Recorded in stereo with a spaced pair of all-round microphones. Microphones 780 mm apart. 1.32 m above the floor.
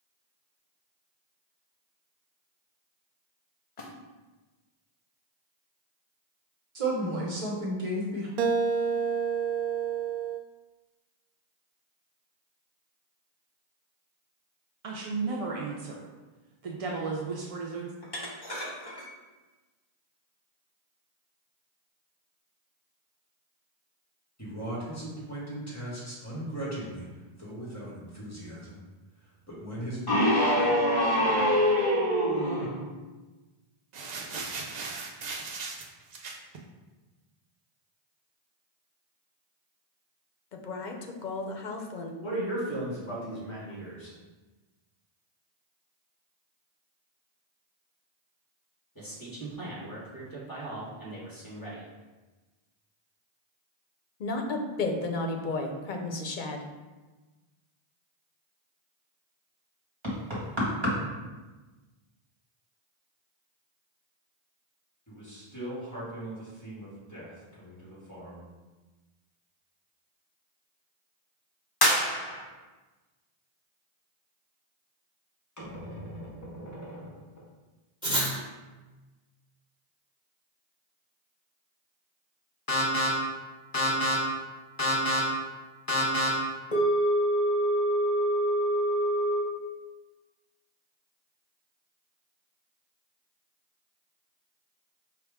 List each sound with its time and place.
3.8 s a splash: 55° left (ahead or behind), 0.8 m
6.8 s a woman speaking: 45° right (ahead or behind), 1.2 m
8.4 s a guitar: 60° right (ahead or behind), 0.5 m
14.8 s a woman speaking: 50° right (ahead or behind), 0.6 m
18.0 s dishes clattering: 35° left (ahead or behind), 0.7 m
24.4 s a man speaking: 20° left (ahead or behind), 1.5 m
30.1 s a scream: 30° left (ahead or behind), 0.9 m
33.9 s crumpling: 60° right (ahead or behind), 0.6 m
40.5 s a woman speaking: 65° left (ahead or behind), 0.7 m
42.2 s a man speaking: 60° left (ahead or behind), 1.5 m
49.0 s a man speaking: 25° left (ahead or behind), 1.4 m
54.2 s a woman speaking: 70° left (ahead or behind), 0.8 m
60.0 s knocking: 30° right (ahead or behind), 1.3 m
65.1 s a man speaking: 20° left (ahead or behind), 1.8 m
71.8 s a clap: 30° left (ahead or behind), 0.9 m
75.6 s a squeak: 20° left (ahead or behind), 1.0 m
78.0 s writing: 5° right (ahead or behind), 1.0 m
82.7 s an alarm: 25° left (ahead or behind), 1.0 m
86.7 s a bell: 60° left (ahead or behind), 1.1 m